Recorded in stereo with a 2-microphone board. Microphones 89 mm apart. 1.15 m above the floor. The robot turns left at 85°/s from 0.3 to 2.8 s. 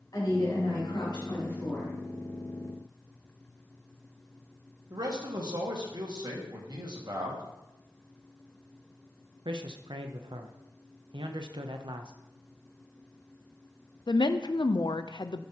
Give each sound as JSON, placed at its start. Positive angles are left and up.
{"t": 0.1, "sound": "a woman speaking", "azimuth_deg": 135, "distance_m": 4.5}
{"t": 4.9, "sound": "a man speaking", "side_deg": -50, "distance_m": 1.9}
{"t": 9.4, "sound": "a man speaking", "side_deg": -65, "distance_m": 0.6}
{"t": 14.1, "sound": "a woman speaking", "side_deg": 55, "distance_m": 0.5}